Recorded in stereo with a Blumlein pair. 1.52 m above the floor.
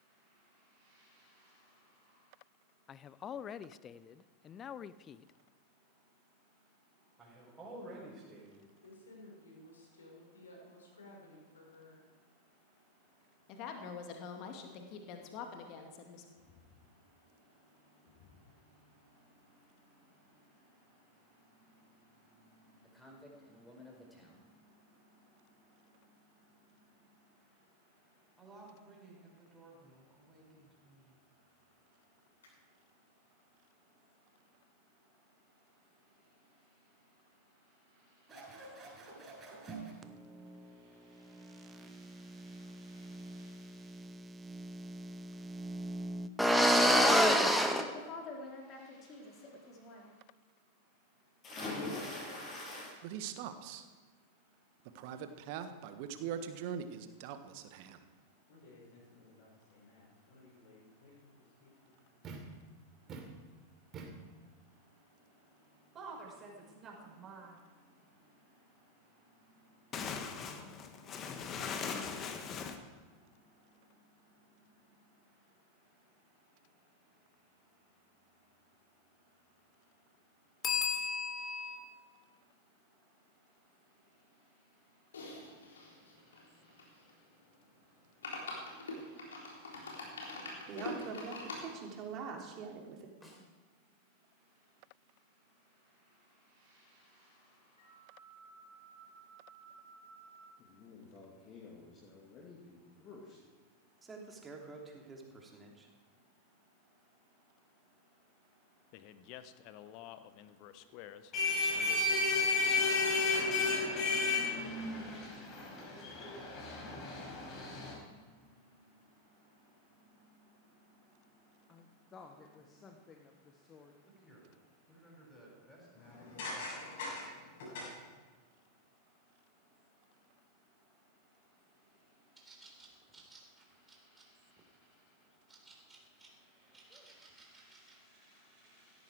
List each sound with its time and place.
2.9 s a man speaking: 25° left, 0.6 m
7.2 s a man speaking: 15° right, 6 m
8.7 s a woman speaking: 70° left, 5.5 m
13.5 s a woman speaking: 40° left, 2 m
16.4 s footsteps: 50° left, 5.5 m
22.8 s a man speaking: 5° left, 5 m
28.4 s a woman speaking: 10° right, 6.5 m
32.4 s a finger snap: 65° left, 9.5 m
38.3 s scissors: 15° right, 7 m
40.0 s a microwave: 20° right, 0.8 m
46.4 s a drill: straight ahead, 1.4 m
47.9 s a woman speaking: 30° left, 4 m
51.4 s a splash: 30° left, 5.5 m
53.0 s a man speaking: 45° right, 1.4 m
58.5 s a man speaking: 50° left, 6 m
62.2 s a thud: 30° right, 2.5 m
66.0 s a woman speaking: 25° right, 5.5 m
69.9 s tearing paper: 30° left, 1.5 m
80.6 s a bell: 25° left, 3 m
85.1 s typing on a keyboard: 65° left, 4 m
90.7 s a woman speaking: 35° right, 3.5 m
93.2 s a snare drum: 10° left, 3.5 m
97.8 s a flute: 55° left, 7.5 m
100.6 s a man speaking: 35° left, 3 m
104.0 s a man speaking: 15° right, 3 m
108.9 s a man speaking: 45° left, 1.0 m
111.3 s a car horn: 35° left, 4.5 m
121.7 s a woman speaking: 25° left, 1.4 m
124.0 s a man speaking: 10° left, 6.5 m
126.0 s dishes clattering: 55° left, 8.5 m
132.4 s a bird: 10° right, 3.5 m